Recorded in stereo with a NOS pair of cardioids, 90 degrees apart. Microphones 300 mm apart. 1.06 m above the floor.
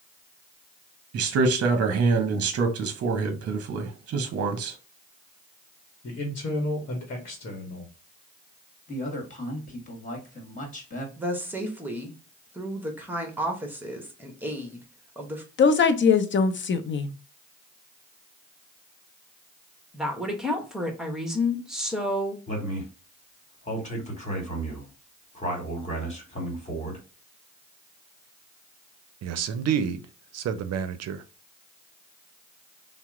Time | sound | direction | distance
1.1 | a man speaking | 50° right | 0.7 m
6.0 | a man speaking | 40° left | 1.1 m
8.9 | a woman speaking | 25° left | 1.6 m
11.2 | a woman speaking | 5° right | 1.0 m
15.6 | a woman speaking | 40° left | 0.6 m
19.9 | a woman speaking | straight ahead | 1.0 m
22.5 | a man speaking | 25° left | 1.9 m
29.2 | a man speaking | 60° right | 0.5 m